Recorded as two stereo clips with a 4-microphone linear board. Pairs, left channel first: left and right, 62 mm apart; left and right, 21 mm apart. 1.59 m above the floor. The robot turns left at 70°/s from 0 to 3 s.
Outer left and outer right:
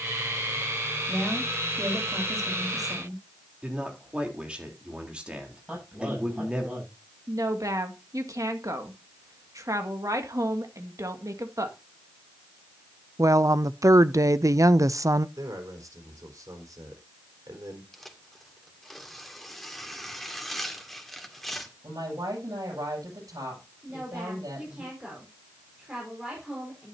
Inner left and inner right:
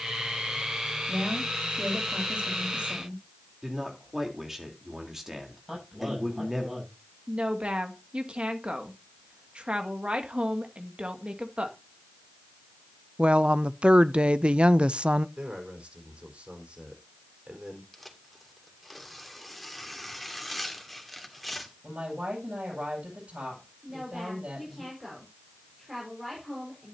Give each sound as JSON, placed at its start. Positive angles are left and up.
{"t": 1.1, "sound": "a woman speaking", "azimuth_deg": 30, "distance_m": 4.0}
{"t": 3.6, "sound": "a man speaking", "side_deg": -15, "distance_m": 3.5}
{"t": 5.7, "sound": "a man speaking", "side_deg": -15, "distance_m": 8.5}
{"t": 7.3, "sound": "a woman speaking", "side_deg": -60, "distance_m": 2.0}
{"t": 13.2, "sound": "a woman speaking", "side_deg": -60, "distance_m": 0.5}
{"t": 15.4, "sound": "a man speaking", "side_deg": -65, "distance_m": 4.0}
{"t": 17.9, "sound": "tearing paper", "side_deg": 5, "distance_m": 2.0}
{"t": 21.8, "sound": "a woman speaking", "side_deg": -85, "distance_m": 7.5}
{"t": 23.8, "sound": "a woman speaking", "side_deg": -15, "distance_m": 5.0}